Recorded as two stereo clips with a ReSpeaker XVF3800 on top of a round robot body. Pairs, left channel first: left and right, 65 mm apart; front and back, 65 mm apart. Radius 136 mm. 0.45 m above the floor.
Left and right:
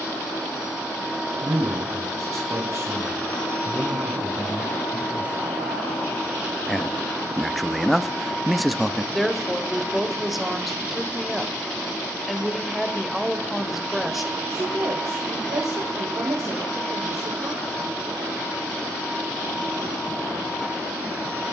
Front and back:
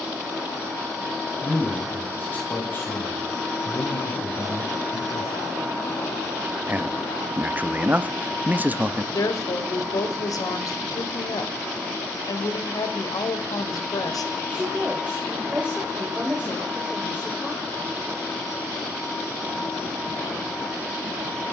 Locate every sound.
1.4 s a man speaking: 65° right, 4.5 m; by 5.3 s 25° right, 4 m
6.7 s a man speaking: straight behind, 0.9 m
9.1 s a woman speaking: 5° right, 2 m
14.5 s a woman speaking: 110° right, 2.5 m